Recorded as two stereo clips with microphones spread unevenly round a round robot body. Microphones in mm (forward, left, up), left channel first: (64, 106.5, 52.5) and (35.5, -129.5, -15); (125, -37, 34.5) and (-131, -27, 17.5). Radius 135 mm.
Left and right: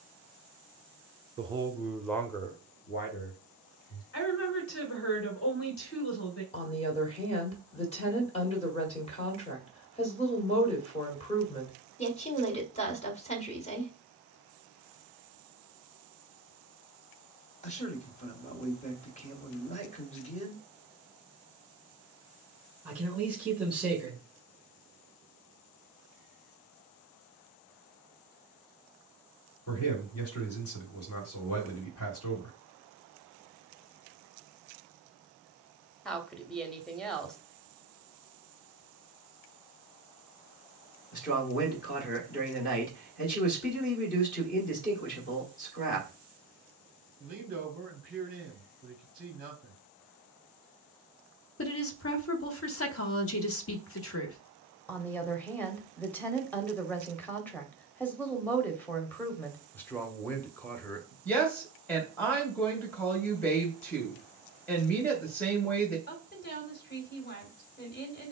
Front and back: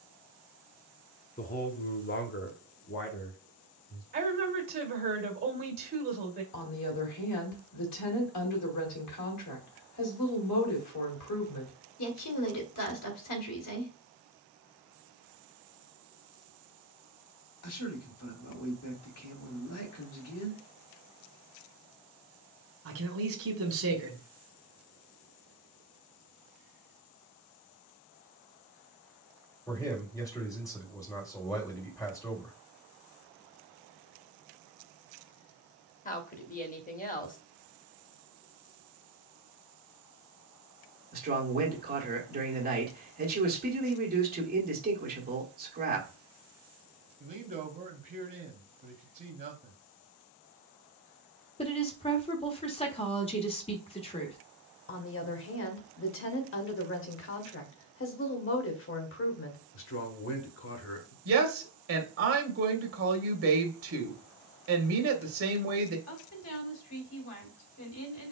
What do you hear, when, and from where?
1.4 s a man speaking: 55° right, 0.9 m; by 4.0 s 55° left, 1.2 m
4.1 s a woman speaking: 130° left, 1.6 m
6.5 s a woman speaking: 10° left, 1.9 m
12.0 s a woman speaking: 15° left, 1.8 m
17.6 s a man speaking: 15° left, 1.7 m
22.9 s a man speaking: 170° right, 1.5 m
29.7 s a man speaking: 75° left, 1.5 m
36.0 s a woman speaking: 30° right, 1.0 m
41.1 s a man speaking: 145° left, 1.5 m
47.2 s a man speaking: 165° right, 1.1 m
51.6 s a woman speaking: 60° left, 0.9 m
54.9 s a woman speaking: 15° right, 1.1 m
59.7 s a man speaking: 10° right, 1.1 m
61.2 s a woman speaking: 175° left, 1.4 m
66.1 s a woman speaking: 30° left, 2.5 m